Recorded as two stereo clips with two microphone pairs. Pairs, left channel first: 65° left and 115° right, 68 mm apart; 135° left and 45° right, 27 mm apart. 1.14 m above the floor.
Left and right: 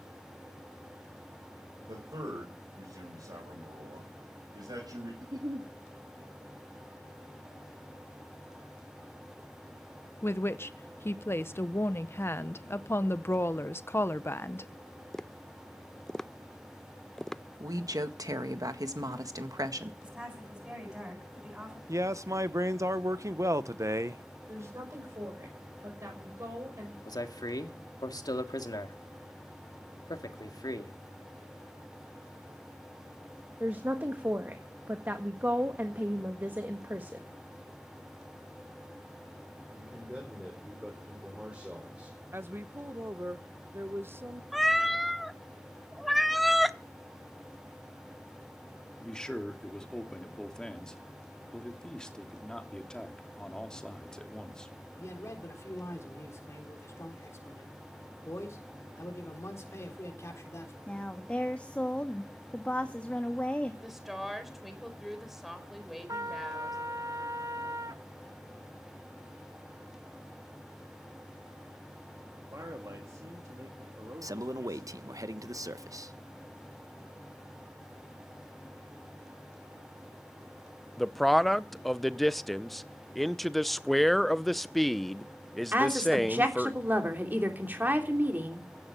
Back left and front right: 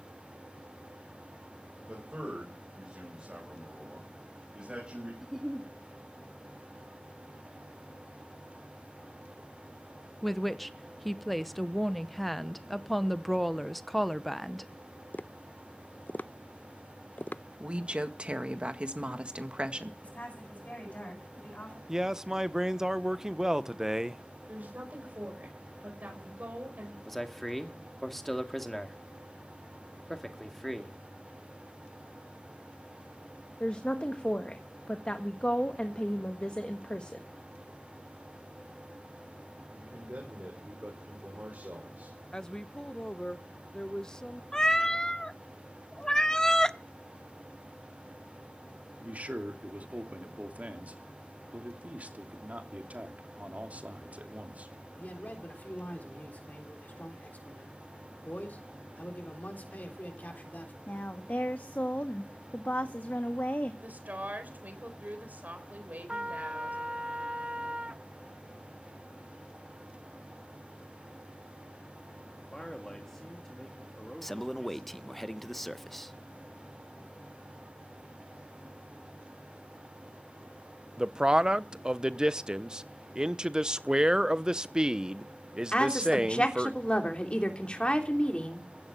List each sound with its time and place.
1.9 s a man speaking: 100° right, 6 m; by 5.1 s 105° right, 8 m
5.2 s a giggle: 125° right, 1.6 m
10.2 s a woman speaking: 45° left, 0.7 m
15.1 s tapping: 145° left, 0.5 m
17.6 s a woman speaking: 95° right, 1.8 m
20.0 s a woman speaking: 170° left, 8.5 m
21.9 s a man speaking: 115° right, 1.0 m
24.5 s a woman speaking: 70° right, 6.5 m
27.1 s a man speaking: 50° left, 2 m
33.6 s a woman speaking: 175° right, 1.4 m
39.7 s a man speaking: 40° right, 4 m
42.3 s a woman speaking: 165° right, 0.9 m
44.5 s a cat meowing: 155° left, 0.7 m
49.0 s a man speaking: 15° right, 2.5 m
55.0 s a man speaking: 110° left, 4 m
60.9 s a woman speaking: 135° left, 1.5 m
63.8 s a woman speaking: 30° right, 4 m
66.1 s a trumpet: 100° right, 0.9 m
72.5 s a man speaking: 155° right, 2.0 m
74.2 s a man speaking: 145° right, 0.8 m
81.0 s a man speaking: 20° right, 0.7 m
85.7 s a woman speaking: 175° right, 3 m